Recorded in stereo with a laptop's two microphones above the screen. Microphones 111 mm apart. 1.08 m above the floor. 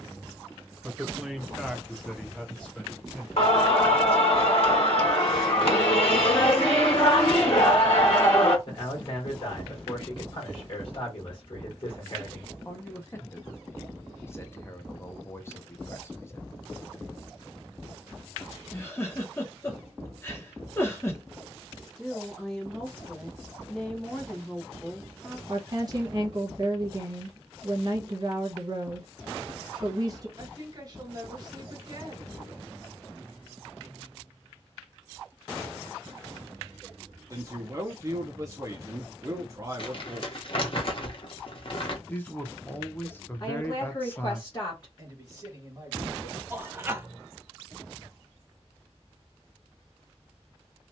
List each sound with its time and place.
0.8 s a man speaking: 5° right (ahead or behind), 0.8 m; by 3.3 s 10° left (ahead or behind), 1.0 m
3.4 s singing: 60° left (ahead or behind), 1.2 m
8.7 s a man speaking: 50° left (ahead or behind), 1.3 m
12.7 s a man speaking: 20° left (ahead or behind), 0.6 m
18.7 s a giggle: 20° left (ahead or behind), 0.8 m
21.9 s a woman speaking: 5° left (ahead or behind), 0.7 m
25.5 s a woman speaking: 35° right (ahead or behind), 0.5 m
30.4 s a woman speaking: 40° right (ahead or behind), 1.2 m
37.3 s a man speaking: 30° right (ahead or behind), 0.5 m
39.8 s crumpling: 50° left (ahead or behind), 0.8 m
42.1 s a man speaking: 15° left (ahead or behind), 0.7 m
43.4 s a woman speaking: 40° left (ahead or behind), 0.9 m
45.0 s a man speaking: 30° right (ahead or behind), 1.6 m
46.5 s a man speaking: 20° right (ahead or behind), 0.6 m